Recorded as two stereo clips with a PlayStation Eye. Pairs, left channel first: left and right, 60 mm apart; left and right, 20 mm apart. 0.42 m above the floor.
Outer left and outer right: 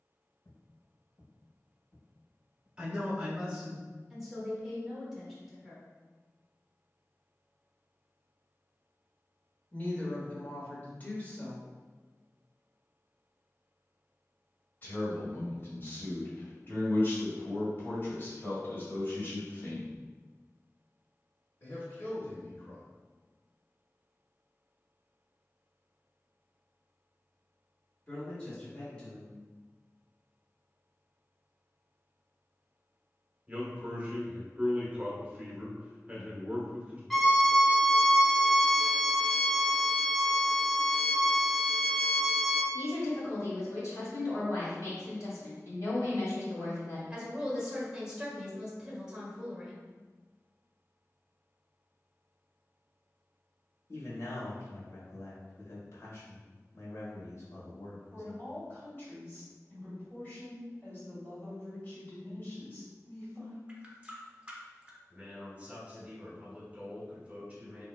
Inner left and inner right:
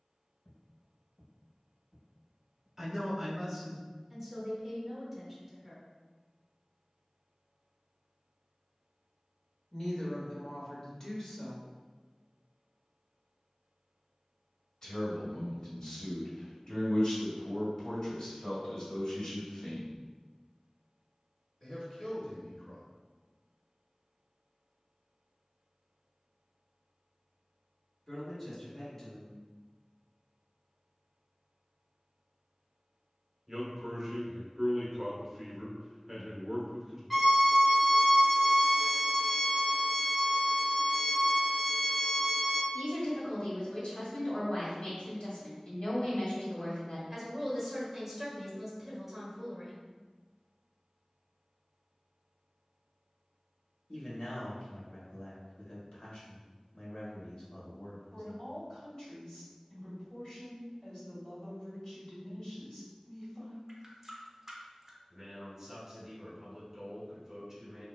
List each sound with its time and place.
0.5 s footsteps: 70° left (ahead or behind), 1.3 m; by 2.7 s 35° left (ahead or behind), 1.7 m
2.8 s a man speaking: 20° right (ahead or behind), 1.5 m
4.1 s a woman speaking: 5° right (ahead or behind), 1.2 m
9.7 s a woman speaking: 30° left (ahead or behind), 1.0 m
14.8 s a man speaking: 35° left (ahead or behind), 1.9 m
21.6 s a man speaking: 40° left (ahead or behind), 1.8 m
28.1 s a man speaking: 15° left (ahead or behind), 1.1 m
33.5 s a man speaking: 25° right (ahead or behind), 0.8 m
37.1 s a violin: 5° left (ahead or behind), 0.6 m
42.7 s a woman speaking: 65° left (ahead or behind), 1.8 m
47.1 s a woman speaking: 15° right (ahead or behind), 1.2 m
53.9 s a man speaking: 55° left (ahead or behind), 1.4 m
58.1 s a woman speaking: 35° left (ahead or behind), 2.0 m
63.7 s a running tap: 20° right (ahead or behind), 0.6 m
65.1 s a man speaking: 20° right (ahead or behind), 1.4 m